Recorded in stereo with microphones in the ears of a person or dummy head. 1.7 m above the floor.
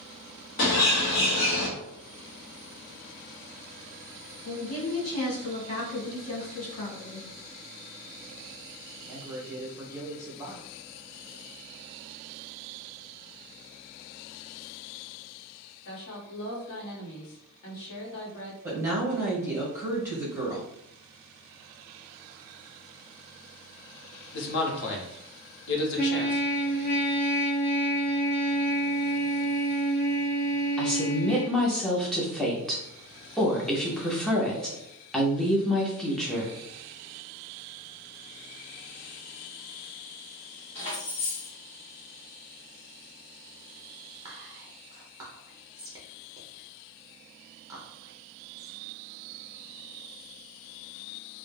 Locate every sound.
0.6 s a bird: 55° left (ahead or behind), 0.7 m
4.5 s a woman speaking: 35° left (ahead or behind), 1.6 m
9.0 s a man speaking: 15° right (ahead or behind), 0.6 m
15.8 s a woman speaking: 65° left (ahead or behind), 1.0 m
18.6 s a woman speaking: 15° right (ahead or behind), 1.1 m
24.3 s a man speaking: 60° left (ahead or behind), 0.8 m
26.0 s a trumpet: 40° left (ahead or behind), 0.6 m
30.8 s a woman speaking: centre (ahead or behind), 0.6 m
40.8 s keys jangling: 30° left (ahead or behind), 1.3 m
44.2 s whispering: 20° right (ahead or behind), 0.5 m